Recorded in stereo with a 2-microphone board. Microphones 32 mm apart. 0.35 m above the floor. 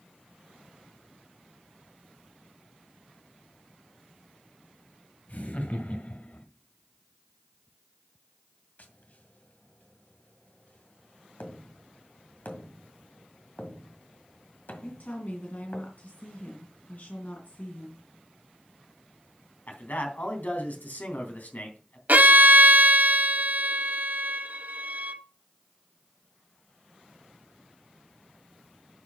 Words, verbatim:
Tell me that I am not to see him. I shall not see him. After that, all he does is to sing over the snake.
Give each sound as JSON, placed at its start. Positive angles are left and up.
{"t": 5.3, "sound": "laughter", "side_deg": 55, "distance_m": 1.8}
{"t": 8.8, "sound": "tapping", "side_deg": 60, "distance_m": 1.8}
{"t": 14.8, "sound": "a woman speaking", "side_deg": 55, "distance_m": 2.5}
{"t": 19.7, "sound": "a man speaking", "side_deg": 65, "distance_m": 3.0}
{"t": 22.1, "sound": "a violin", "side_deg": -60, "distance_m": 0.8}